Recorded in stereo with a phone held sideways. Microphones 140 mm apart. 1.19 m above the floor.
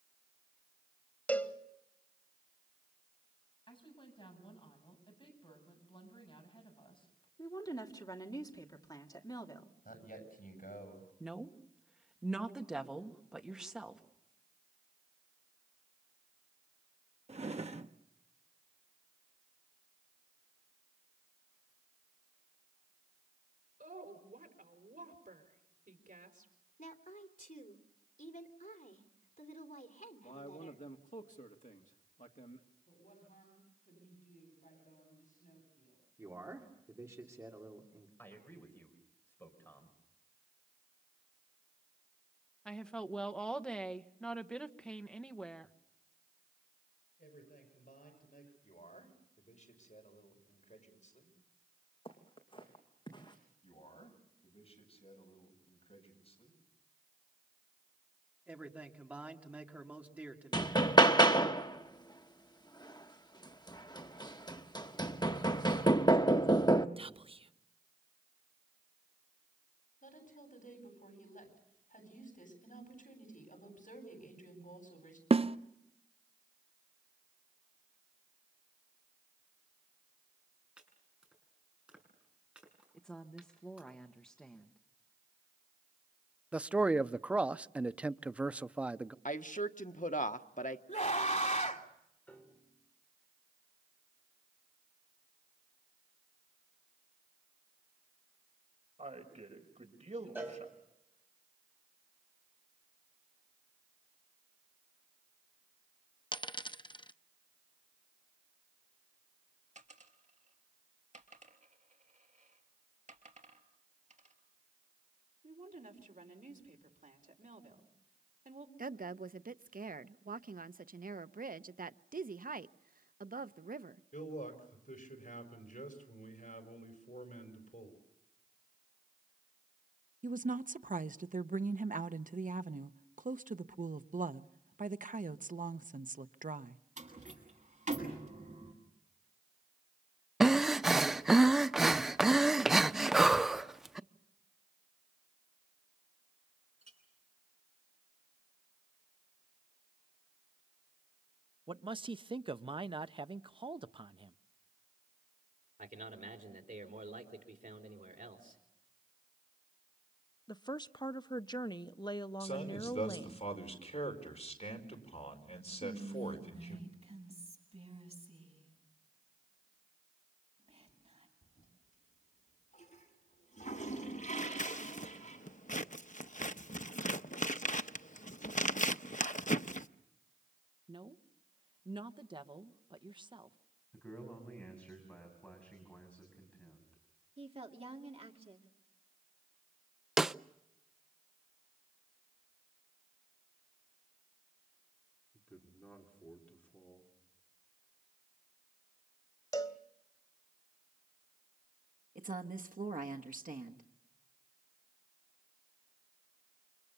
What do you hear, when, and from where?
1.3 s a cowbell: 10° left (ahead or behind), 1.5 m
3.7 s a woman speaking: 35° left (ahead or behind), 8 m
7.4 s a woman speaking: 25° left (ahead or behind), 2.5 m
9.8 s a man speaking: 75° left (ahead or behind), 8 m
11.2 s a woman speaking: 5° right (ahead or behind), 2 m
17.3 s a drawer: 50° right (ahead or behind), 1.0 m
23.8 s a woman speaking: 85° right, 5 m
26.8 s a woman speaking: 75° left (ahead or behind), 3 m
30.2 s a man speaking: 65° left (ahead or behind), 1.8 m
32.9 s a woman speaking: 70° left (ahead or behind), 7.5 m
36.2 s a man speaking: 20° right (ahead or behind), 2.5 m
38.2 s a man speaking: 15° left (ahead or behind), 4.5 m
42.6 s a woman speaking: 5° left (ahead or behind), 1.3 m
47.2 s a man speaking: 85° left, 6.5 m
48.6 s a man speaking: 60° left (ahead or behind), 6 m
52.0 s footsteps: 40° left (ahead or behind), 4 m; by 53.4 s 30° left (ahead or behind), 5.5 m
53.6 s a man speaking: 45° left (ahead or behind), 8 m
58.5 s a man speaking: 10° right (ahead or behind), 2.5 m
60.5 s hammering: 30° left (ahead or behind), 0.7 m
67.0 s whispering: 40° right (ahead or behind), 0.7 m
70.0 s a woman speaking: 65° left (ahead or behind), 9.5 m
75.3 s a snare drum: 45° right (ahead or behind), 0.5 m
80.8 s chopping: 10° right (ahead or behind), 6.5 m
82.9 s a woman speaking: 5° left (ahead or behind), 1.4 m
86.5 s a man speaking: 10° right (ahead or behind), 0.5 m
89.2 s a woman speaking: 65° left (ahead or behind), 1.1 m
90.9 s a scream: 60° left (ahead or behind), 3 m
92.3 s a piano: 10° left (ahead or behind), 5 m
99.0 s a man speaking: 55° right (ahead or behind), 5.5 m
100.3 s a cowbell: 15° right (ahead or behind), 6.5 m
106.3 s a dropped coin: 35° left (ahead or behind), 0.6 m
109.8 s a dropped coin: 55° right (ahead or behind), 3 m
115.4 s a woman speaking: 70° right (ahead or behind), 4 m
118.8 s a woman speaking: 85° right, 0.6 m
124.1 s a man speaking: 70° left (ahead or behind), 4.5 m
130.2 s a woman speaking: 70° right (ahead or behind), 0.8 m
137.0 s a door slam: 60° right (ahead or behind), 8 m
140.4 s breathing: centre (ahead or behind), 0.6 m
146.8 s a clink: 50° right (ahead or behind), 8.5 m
151.7 s a man speaking: 40° right (ahead or behind), 0.6 m
155.8 s a man speaking: 80° right, 4 m
160.5 s a woman speaking: 30° left (ahead or behind), 0.5 m
162.4 s a man speaking: 50° left (ahead or behind), 5 m
165.8 s whispering: 45° right (ahead or behind), 9.5 m
171.4 s a toilet flushing: 60° left (ahead or behind), 5 m
174.4 s scissors: 65° left (ahead or behind), 0.6 m
180.9 s a woman speaking: 35° right (ahead or behind), 1.2 m
183.9 s a man speaking: 10° left (ahead or behind), 7 m
187.4 s a woman speaking: 45° right (ahead or behind), 3 m
190.2 s a snare drum: 5° right (ahead or behind), 0.6 m
195.3 s a man speaking: 10° left (ahead or behind), 3.5 m
199.5 s a cowbell: 30° left (ahead or behind), 1.2 m
202.2 s a woman speaking: 75° right (ahead or behind), 1.3 m